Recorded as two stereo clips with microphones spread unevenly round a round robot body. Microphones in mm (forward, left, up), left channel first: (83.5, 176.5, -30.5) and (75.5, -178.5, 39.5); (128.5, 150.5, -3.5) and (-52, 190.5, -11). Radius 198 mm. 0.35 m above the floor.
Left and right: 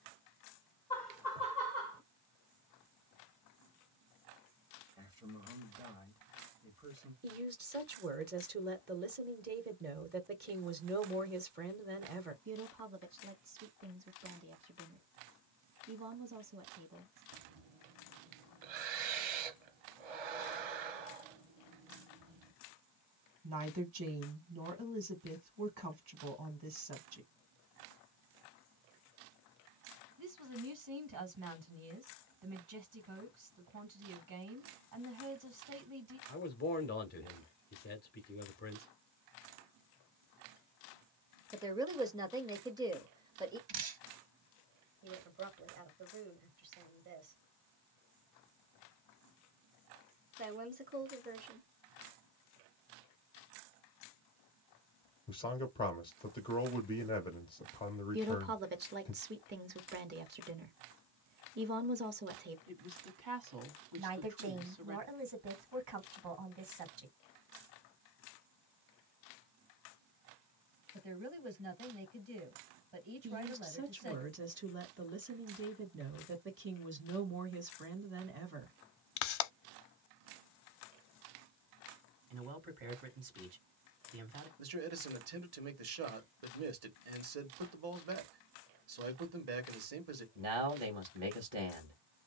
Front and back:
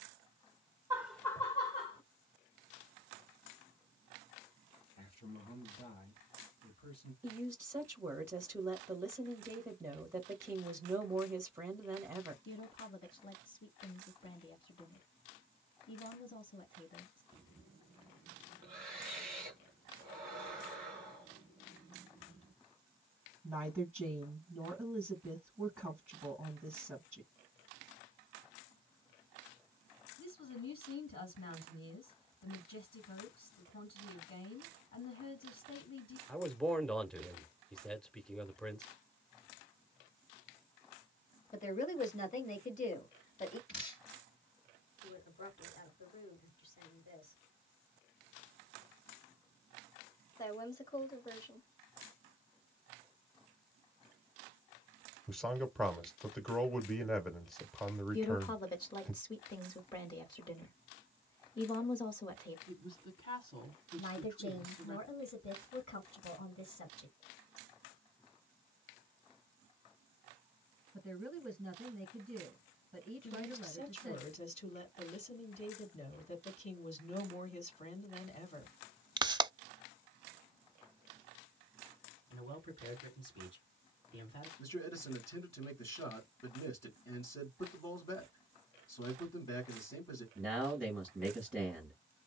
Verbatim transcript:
After Muhammad died, the person he used such words as to let the listening David know that the king was no more his friend than ever. Fyodor Pavlovich liked sweet things with brandy after dinner. Ivan was also at table. Neither Jane nor Elizabeth were comfortable on this subject. This was a new scene to us mountaineers. The majestic oaks, the quantity of game, and the herds of stately deer. I was born onto him, he said, speaking of the prince. But there really was nothing they could do. But he, he went abruptly out of the room after saying this. By whimsical diversion. Usanga promised that the girl would be in evidence upon the return. Fyodor Pavlovich liked sweet things with brandy after dinner. Ivan was also at table. It was the castle which neither Jane nor Elizabeth were comfortable on this subject. But there really was nothing they could do, but each write a letter such to words as to let the listening David know that the king was no more his friend than ever. In a well-prepared written speech, the emphatic Mister Edison attempted to make the shot, but missed it, and said, "Put the balls back." So I put them back in the same position. Now they must make a stand.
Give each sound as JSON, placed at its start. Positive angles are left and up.
{"t": 0.9, "sound": "laughter", "azimuth_deg": 125, "distance_m": 1.0}
{"t": 5.0, "sound": "a man speaking", "azimuth_deg": -5, "distance_m": 1.3}
{"t": 7.2, "sound": "a woman speaking", "azimuth_deg": -140, "distance_m": 0.9}
{"t": 12.4, "sound": "a woman speaking", "azimuth_deg": -50, "distance_m": 1.5}
{"t": 17.3, "sound": "breathing", "azimuth_deg": -120, "distance_m": 0.6}
{"t": 23.4, "sound": "a woman speaking", "azimuth_deg": -115, "distance_m": 2.0}
{"t": 30.2, "sound": "a woman speaking", "azimuth_deg": -60, "distance_m": 2.5}
{"t": 36.3, "sound": "a man speaking", "azimuth_deg": 75, "distance_m": 0.9}
{"t": 41.5, "sound": "a woman speaking", "azimuth_deg": -5, "distance_m": 1.0}
{"t": 43.7, "sound": "dripping", "azimuth_deg": -60, "distance_m": 1.8}
{"t": 45.0, "sound": "a woman speaking", "azimuth_deg": -55, "distance_m": 2.5}
{"t": 50.4, "sound": "a woman speaking", "azimuth_deg": -35, "distance_m": 1.4}
{"t": 55.3, "sound": "a man speaking", "azimuth_deg": 75, "distance_m": 1.2}
{"t": 58.1, "sound": "a woman speaking", "azimuth_deg": -45, "distance_m": 0.9}
{"t": 62.7, "sound": "a woman speaking", "azimuth_deg": -70, "distance_m": 2.0}
{"t": 64.0, "sound": "a woman speaking", "azimuth_deg": -60, "distance_m": 2.0}
{"t": 70.9, "sound": "a woman speaking", "azimuth_deg": -115, "distance_m": 1.7}
{"t": 73.2, "sound": "a woman speaking", "azimuth_deg": -30, "distance_m": 2.0}
{"t": 79.2, "sound": "a pop", "azimuth_deg": 95, "distance_m": 0.6}
{"t": 82.3, "sound": "a man speaking", "azimuth_deg": -65, "distance_m": 2.0}
{"t": 84.6, "sound": "a man speaking", "azimuth_deg": -80, "distance_m": 1.5}
{"t": 90.3, "sound": "a man speaking", "azimuth_deg": -115, "distance_m": 1.5}